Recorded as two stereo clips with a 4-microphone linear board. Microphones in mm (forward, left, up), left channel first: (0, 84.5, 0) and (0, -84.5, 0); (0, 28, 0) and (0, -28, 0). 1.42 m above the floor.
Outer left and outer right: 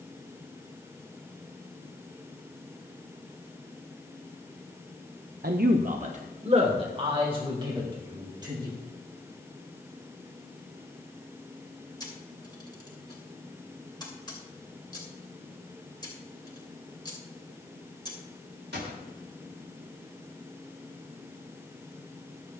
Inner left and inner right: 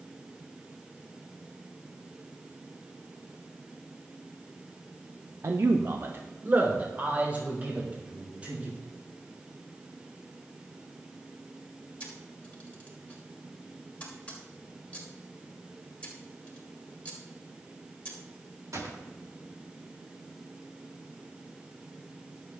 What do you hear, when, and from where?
5.4 s a man speaking: 65° right (ahead or behind), 0.6 m; by 8.8 s 25° right (ahead or behind), 3 m
12.0 s a camera shutter: 25° left (ahead or behind), 2.5 m
18.7 s a gunshot: 85° right, 2.5 m